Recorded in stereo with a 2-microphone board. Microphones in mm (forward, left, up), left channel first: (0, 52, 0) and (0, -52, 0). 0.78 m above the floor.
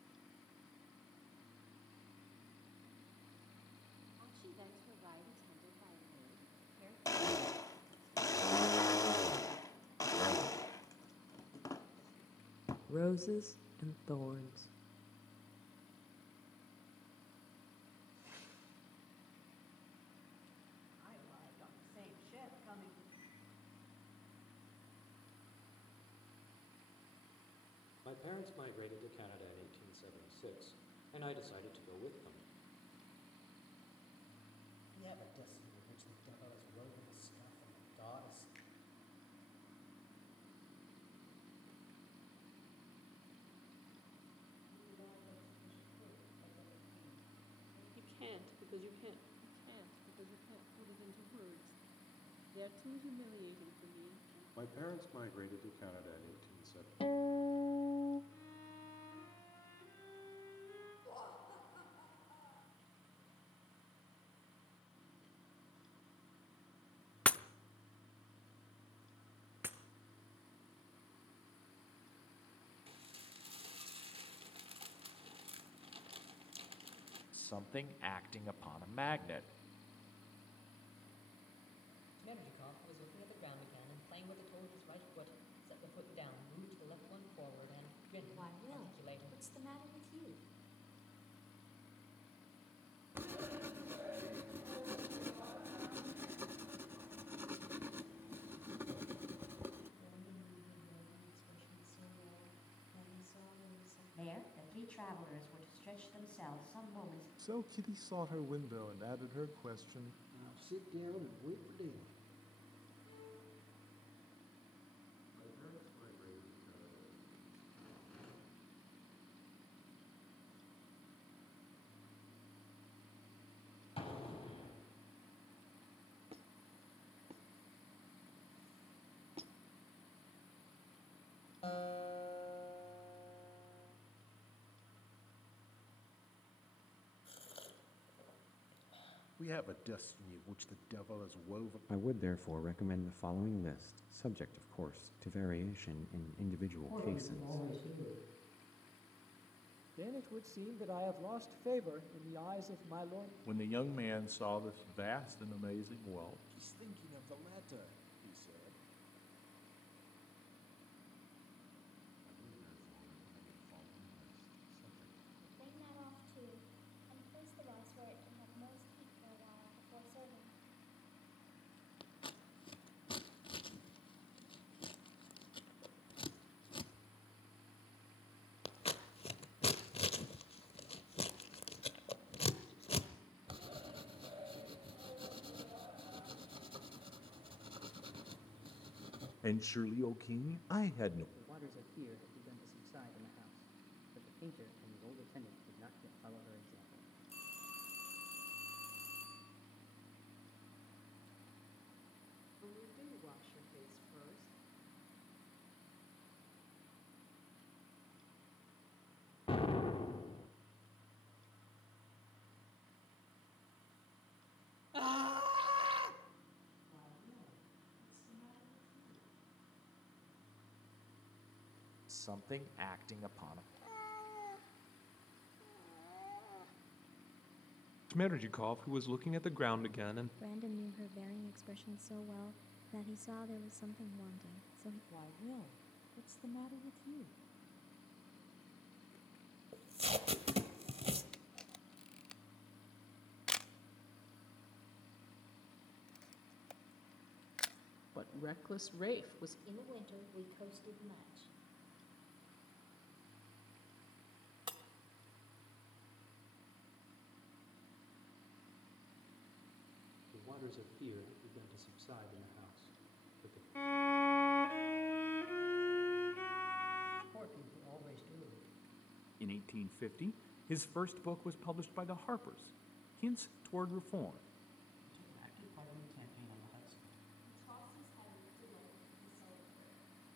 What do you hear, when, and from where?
4.2 s a woman speaking: 50° right (ahead or behind), 2.5 m; by 7.0 s 15° right (ahead or behind), 1.4 m
7.0 s a blender: 30° left (ahead or behind), 0.8 m
12.9 s a woman speaking: 25° left (ahead or behind), 0.6 m
18.1 s a whoosh: 20° right (ahead or behind), 4 m
21.0 s a woman speaking: 15° right (ahead or behind), 4.5 m
23.1 s a microwave: 55° left (ahead or behind), 6.5 m
28.1 s a man speaking: 70° left (ahead or behind), 2.5 m
35.0 s a man speaking: 65° left (ahead or behind), 4 m
38.5 s a finger snap: centre (ahead or behind), 5.5 m
44.7 s a woman speaking: 70° left (ahead or behind), 5 m
48.0 s a woman speaking: 75° right (ahead or behind), 2 m
49.4 s a woman speaking: 40° right (ahead or behind), 1.3 m
54.6 s a man speaking: 40° left (ahead or behind), 1.8 m
57.0 s a guitar: 60° left (ahead or behind), 0.7 m
58.3 s a violin: 25° left (ahead or behind), 5.5 m
61.0 s laughter: 50° left (ahead or behind), 3.5 m
67.2 s breaking glass: 15° left (ahead or behind), 0.6 m
69.6 s breaking glass: 20° right (ahead or behind), 1.2 m
72.9 s dishes clattering: 65° right (ahead or behind), 1.5 m
77.3 s a man speaking: 15° left (ahead or behind), 0.8 m
82.2 s a man speaking: 80° left, 3.5 m
88.3 s a woman speaking: centre (ahead or behind), 2.5 m
93.2 s writing: 20° right (ahead or behind), 0.9 m
100.0 s a woman speaking: 70° left (ahead or behind), 5.5 m
104.1 s a woman speaking: 10° left (ahead or behind), 4.5 m
107.4 s a man speaking: 40° right (ahead or behind), 0.7 m
110.3 s a man speaking: 60° right (ahead or behind), 1.8 m
113.0 s a violin: 60° left (ahead or behind), 5.5 m
115.3 s a man speaking: 25° left (ahead or behind), 9 m
117.7 s a rattle: 10° left (ahead or behind), 7 m
124.0 s an explosion: 65° left (ahead or behind), 6.5 m
126.3 s a squeak: 75° right (ahead or behind), 1.1 m
131.6 s a guitar: 70° left (ahead or behind), 5 m
137.2 s a gasp: 65° left (ahead or behind), 2.5 m
139.4 s a man speaking: 20° left (ahead or behind), 0.8 m
141.9 s a man speaking: 25° left (ahead or behind), 0.5 m
146.9 s a man speaking: 40° left (ahead or behind), 6.5 m
150.0 s a man speaking: 30° right (ahead or behind), 1.3 m
153.4 s a man speaking: 25° left (ahead or behind), 0.9 m
156.5 s a man speaking: 65° right (ahead or behind), 1.1 m
162.2 s a man speaking: 25° right (ahead or behind), 4 m
165.6 s a woman speaking: 65° right (ahead or behind), 3.5 m
172.0 s scissors: 55° left (ahead or behind), 0.9 m
178.7 s scissors: 70° left (ahead or behind), 1.0 m
183.5 s writing: 60° right (ahead or behind), 1.0 m
189.4 s a man speaking: 30° left (ahead or behind), 0.5 m
191.4 s a man speaking: 30° right (ahead or behind), 1.3 m
197.3 s a phone ringing: 85° left, 7.5 m
202.6 s a woman speaking: 5° left (ahead or behind), 2.0 m
209.5 s an explosion: 60° left (ahead or behind), 1.5 m
214.9 s a scream: 55° right (ahead or behind), 2 m
216.9 s a woman speaking: 15° left (ahead or behind), 9.5 m
222.1 s a man speaking: 30° right (ahead or behind), 0.8 m
223.7 s a cat meowing: 45° left (ahead or behind), 0.9 m
228.1 s a man speaking: 10° left (ahead or behind), 0.6 m
230.4 s a woman speaking: 5° right (ahead or behind), 0.7 m
235.1 s a woman speaking: 60° left (ahead or behind), 0.8 m
239.7 s tape being pulled: 75° right (ahead or behind), 1.2 m
241.3 s a camera shutter: 10° left (ahead or behind), 0.6 m
248.2 s a woman speaking: 40° left (ahead or behind), 0.9 m
249.7 s a woman speaking: 60° right (ahead or behind), 2.5 m
254.7 s breaking glass: 50° right (ahead or behind), 1.2 m
260.3 s a man speaking: 65° right (ahead or behind), 2 m
263.8 s a violin: 20° left (ahead or behind), 1.6 m
267.3 s a man speaking: centre (ahead or behind), 3.5 m
269.4 s a man speaking: 20° left (ahead or behind), 0.6 m
275.1 s a man speaking: 50° right (ahead or behind), 7 m
277.5 s a woman speaking: 65° left (ahead or behind), 7.5 m